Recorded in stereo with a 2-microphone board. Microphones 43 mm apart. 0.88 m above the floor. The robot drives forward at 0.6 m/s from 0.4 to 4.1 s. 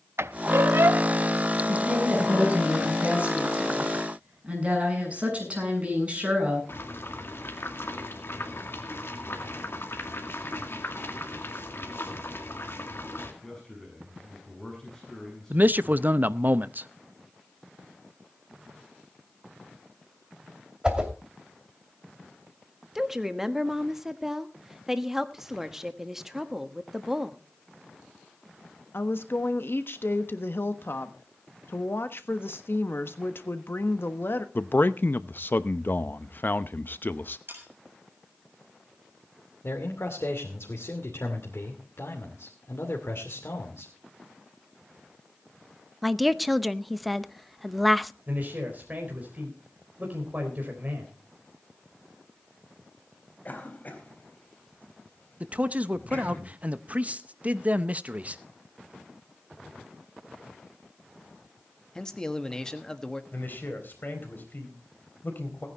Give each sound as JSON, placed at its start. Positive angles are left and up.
{"t": 0.2, "sound": "a squeak", "side_deg": -80, "distance_m": 0.5}
{"t": 1.7, "sound": "a woman speaking", "side_deg": -35, "distance_m": 7.0}
{"t": 6.7, "sound": "boiling", "side_deg": 65, "distance_m": 2.0}
{"t": 13.4, "sound": "a man speaking", "side_deg": 15, "distance_m": 7.0}
{"t": 15.5, "sound": "a man speaking", "side_deg": -50, "distance_m": 0.5}
{"t": 20.8, "sound": "a whoosh", "side_deg": -25, "distance_m": 2.5}
{"t": 22.9, "sound": "a woman speaking", "side_deg": -10, "distance_m": 1.2}
{"t": 28.9, "sound": "a woman speaking", "side_deg": 60, "distance_m": 1.3}
{"t": 34.5, "sound": "a man speaking", "side_deg": 50, "distance_m": 0.7}
{"t": 37.5, "sound": "sawing", "side_deg": -50, "distance_m": 7.0}
{"t": 39.6, "sound": "a man speaking", "side_deg": 80, "distance_m": 2.5}
{"t": 46.0, "sound": "a woman speaking", "side_deg": 0, "distance_m": 0.7}
{"t": 48.3, "sound": "a man speaking", "side_deg": -40, "distance_m": 4.0}
{"t": 53.5, "sound": "a cough", "side_deg": 45, "distance_m": 4.0}
{"t": 55.4, "sound": "a man speaking", "side_deg": -40, "distance_m": 0.8}
{"t": 62.0, "sound": "a man speaking", "side_deg": 15, "distance_m": 1.4}
{"t": 63.3, "sound": "a man speaking", "side_deg": 50, "distance_m": 4.0}